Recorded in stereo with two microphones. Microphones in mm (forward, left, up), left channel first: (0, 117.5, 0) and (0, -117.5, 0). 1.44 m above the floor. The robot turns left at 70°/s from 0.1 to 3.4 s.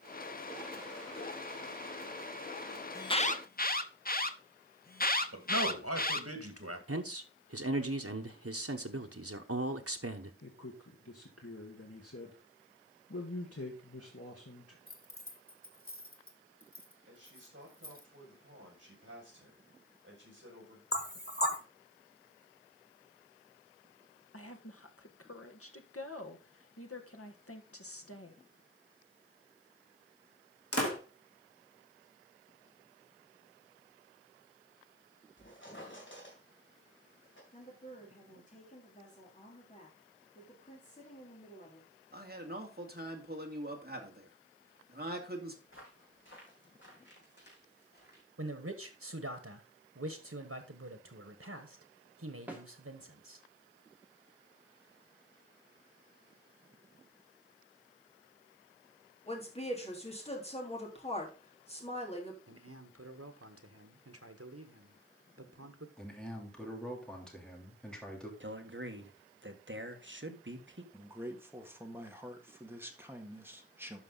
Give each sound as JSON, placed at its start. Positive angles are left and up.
{"t": 3.0, "sound": "an alarm", "side_deg": 15, "distance_m": 0.7}
{"t": 5.3, "sound": "a man speaking", "side_deg": -80, "distance_m": 1.9}
{"t": 6.9, "sound": "a man speaking", "side_deg": -75, "distance_m": 1.0}
{"t": 10.4, "sound": "a man speaking", "side_deg": 80, "distance_m": 1.5}
{"t": 14.9, "sound": "keys jangling", "side_deg": 65, "distance_m": 1.4}
{"t": 17.1, "sound": "a man speaking", "side_deg": -55, "distance_m": 6.0}
{"t": 20.9, "sound": "knocking", "side_deg": 45, "distance_m": 1.5}
{"t": 24.3, "sound": "a woman speaking", "side_deg": 70, "distance_m": 1.5}
{"t": 30.7, "sound": "a door slam", "side_deg": 80, "distance_m": 2.5}
{"t": 35.4, "sound": "a squeak", "side_deg": 55, "distance_m": 3.0}
{"t": 37.5, "sound": "a woman speaking", "side_deg": 35, "distance_m": 3.0}
{"t": 42.1, "sound": "a man speaking", "side_deg": -40, "distance_m": 2.0}
{"t": 45.6, "sound": "footsteps", "side_deg": 60, "distance_m": 4.5}
{"t": 48.4, "sound": "a man speaking", "side_deg": -80, "distance_m": 1.2}
{"t": 52.5, "sound": "a snare drum", "side_deg": -10, "distance_m": 2.5}
{"t": 59.3, "sound": "a woman speaking", "side_deg": 25, "distance_m": 3.5}
{"t": 62.5, "sound": "a man speaking", "side_deg": -75, "distance_m": 1.5}
{"t": 66.0, "sound": "a man speaking", "side_deg": 5, "distance_m": 3.5}
{"t": 68.4, "sound": "a man speaking", "side_deg": -55, "distance_m": 1.4}
{"t": 70.9, "sound": "a man speaking", "side_deg": -10, "distance_m": 1.7}